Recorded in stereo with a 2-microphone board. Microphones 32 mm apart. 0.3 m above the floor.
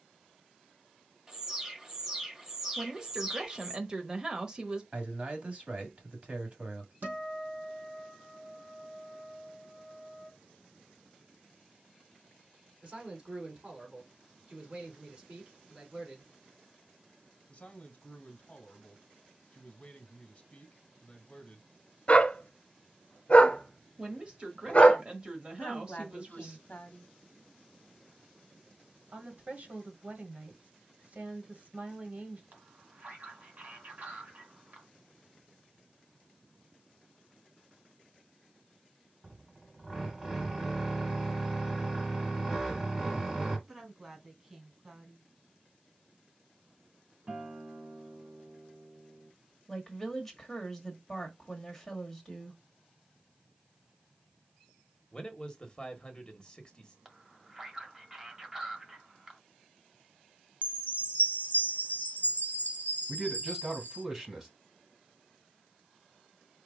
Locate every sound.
1.3 s an alarm: 15° right (ahead or behind), 1.0 m
2.8 s a woman speaking: 25° right (ahead or behind), 0.9 m
4.9 s a man speaking: 35° right (ahead or behind), 2.0 m
7.0 s a guitar: 55° right (ahead or behind), 2.5 m
12.8 s a man speaking: 35° right (ahead or behind), 3 m
17.5 s a man speaking: 35° left (ahead or behind), 1.8 m
22.1 s a dog barking: 40° left (ahead or behind), 0.7 m
24.0 s a woman speaking: 30° right (ahead or behind), 1.7 m
25.6 s a woman speaking: 45° left (ahead or behind), 1.4 m
29.1 s a woman speaking: 50° right (ahead or behind), 1.5 m
32.5 s a man speaking: 50° right (ahead or behind), 2.5 m
39.2 s a drill: 15° right (ahead or behind), 1.6 m
43.7 s a woman speaking: 15° right (ahead or behind), 2.5 m
47.3 s a guitar: 25° right (ahead or behind), 1.9 m
49.7 s a woman speaking: 5° left (ahead or behind), 1.5 m
55.1 s a man speaking: 20° left (ahead or behind), 1.2 m
57.0 s a man speaking: 15° right (ahead or behind), 1.3 m
60.6 s a chime: 55° left (ahead or behind), 1.3 m
63.1 s a man speaking: 15° right (ahead or behind), 2.5 m